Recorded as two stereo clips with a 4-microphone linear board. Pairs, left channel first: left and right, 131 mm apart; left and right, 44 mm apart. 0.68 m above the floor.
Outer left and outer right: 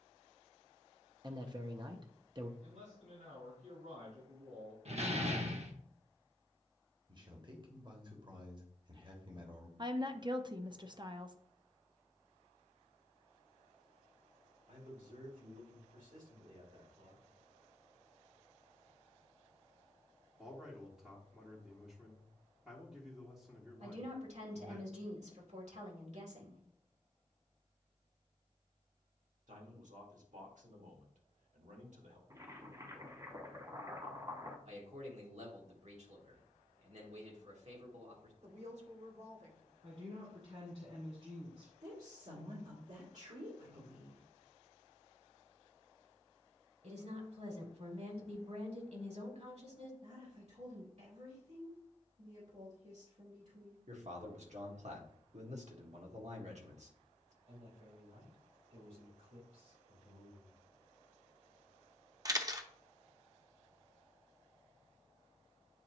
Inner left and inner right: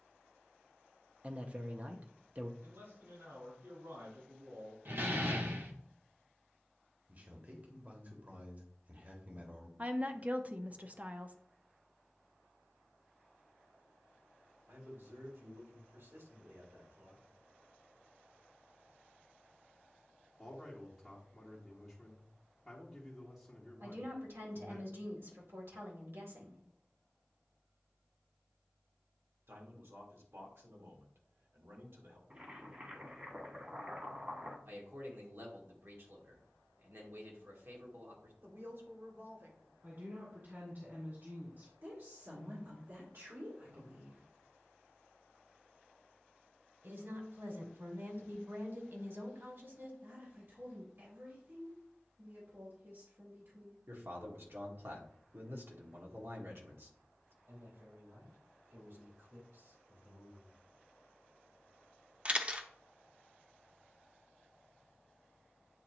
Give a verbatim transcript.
And that very night, there were... In less than an hour, he arrived at the wall. We shall take him by surprise and have him at our... I am not guilty, Mister Styles. I've observed you looking persistently at that clock. All right, old top, muttered the Englishman. I will give you the lesson of your life. I do not pretend to Emma's genius for foretelling and guessing. Simon was off his box in a moment, and running to the help. I accordingly leveled the breech loader, and then waited for a favorable opportunity. The wheels were revolving. I do not pretend to Emma's genius. There's someone up that tree, I believe. It is not pleasant for a man to be branded in his own consciousness. Not if I told him everything, Leopold hissed from between. Your father was John Platt, who enlisted in one of the line regiments. And that very night, there was an eclipse of the moon.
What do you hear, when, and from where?
1.2 s a man speaking: 35° right (ahead or behind), 0.7 m
2.6 s a man speaking: 75° right (ahead or behind), 4 m
4.8 s a door slam: 55° right (ahead or behind), 0.9 m
7.1 s a man speaking: 35° right (ahead or behind), 1.3 m
9.8 s a woman speaking: 35° right (ahead or behind), 0.6 m
14.7 s a man speaking: 75° right (ahead or behind), 2.5 m
20.4 s a man speaking: 5° right (ahead or behind), 1.4 m
23.8 s a woman speaking: 60° right (ahead or behind), 2.5 m
29.5 s a man speaking: 70° right (ahead or behind), 1.7 m
32.3 s boiling: 30° right (ahead or behind), 1.4 m
34.6 s a man speaking: 60° right (ahead or behind), 1.8 m
38.4 s a woman speaking: 60° right (ahead or behind), 2.0 m
39.8 s a woman speaking: 50° right (ahead or behind), 1.8 m
41.8 s a woman speaking: 65° right (ahead or behind), 2.5 m
46.8 s a woman speaking: 60° right (ahead or behind), 1.8 m
50.0 s a woman speaking: 60° right (ahead or behind), 2.5 m
53.9 s a man speaking: 60° right (ahead or behind), 1.5 m
57.5 s a man speaking: 70° right (ahead or behind), 3.5 m
62.2 s a camera shutter: 30° right (ahead or behind), 0.7 m